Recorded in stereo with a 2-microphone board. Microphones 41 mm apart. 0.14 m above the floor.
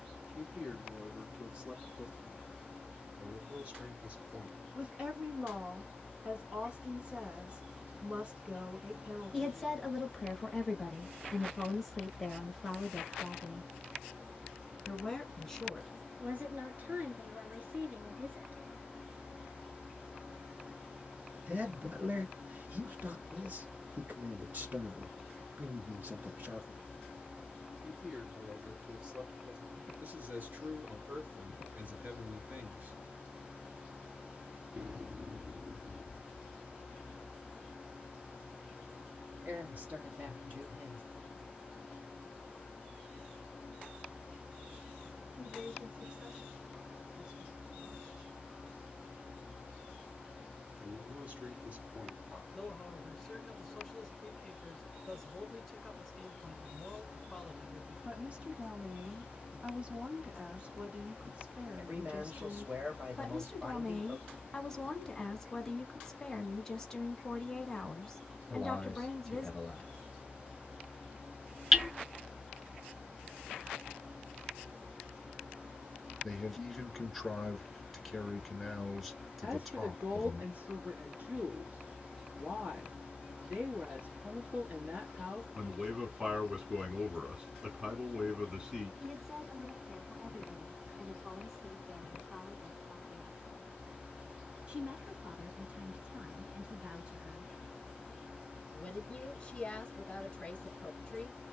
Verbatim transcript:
He feared, moreover, to have slept before twilight, or with no strenuous performance. With every law, as Austin says, must go a penalty. He had said a little prayer for everybody, and had fallen asleep there on the flower-decked balcony. But where, in short, was it not time they were receiving a visit? Head butler, you stop this, he commanded sternly, bringing himself up sharply. He feared, moreover, to have slept before twilight. This is as true of earthly as of heavenly things. Aramis started back and drew in. He raised in succession. This was preposterous. There was no strenuous point. Though, however, certain of the socialist free papers thus boldly took up the standpoint of moral equality with the... But Mister Dalmain, I was wanting to ask whether you could spare... Every man shall swear by the most binding... But Mister Dalmain, I was wanting to ask whether you could spare me just during forty-eight hours. And Doctor Brain's visit... They have even contrived to carry canals to the top. As for the gold and silver and jewels, why, they were as plentiful in that house. When the wave of fire was going over us, a tidal wave of the sea. He had said a little prayer for everybody, and had fallen asleep there on the flower-decked balcony. She met her father from time to time, and he bowed to her. Wedded you? She asked, without a trace of coquetry.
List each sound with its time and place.
0.3 s a man speaking: 25° right (ahead or behind), 1.1 m
3.2 s a man speaking: 30° right (ahead or behind), 2.5 m
4.8 s a woman speaking: 35° right (ahead or behind), 1.3 m
9.3 s a woman speaking: centre (ahead or behind), 1.6 m
14.9 s a woman speaking: 5° left (ahead or behind), 2.5 m
16.2 s a woman speaking: 40° right (ahead or behind), 2.5 m
21.5 s a man speaking: 50° right (ahead or behind), 1.6 m
27.8 s a man speaking: 25° right (ahead or behind), 2 m
30.0 s a man speaking: 50° right (ahead or behind), 2.5 m
34.8 s an explosion: 45° right (ahead or behind), 3 m
39.5 s a woman speaking: 45° right (ahead or behind), 3 m
45.4 s a woman speaking: 20° right (ahead or behind), 1.7 m
50.8 s a man speaking: 40° right (ahead or behind), 2.5 m
52.5 s a man speaking: centre (ahead or behind), 1.4 m
58.0 s a woman speaking: 30° right (ahead or behind), 1.1 m
61.8 s a man speaking: 45° right (ahead or behind), 2.5 m
63.2 s a woman speaking: 15° left (ahead or behind), 1.2 m
68.5 s a man speaking: 5° right (ahead or behind), 2.5 m
71.7 s hammering: 10° right (ahead or behind), 0.5 m
76.2 s a man speaking: centre (ahead or behind), 1.5 m
79.4 s a woman speaking: 40° right (ahead or behind), 2 m
85.5 s a man speaking: 20° right (ahead or behind), 1.2 m
89.0 s a woman speaking: 10° right (ahead or behind), 1.3 m
94.7 s a woman speaking: 35° right (ahead or behind), 1.4 m
98.7 s a woman speaking: 25° left (ahead or behind), 1.3 m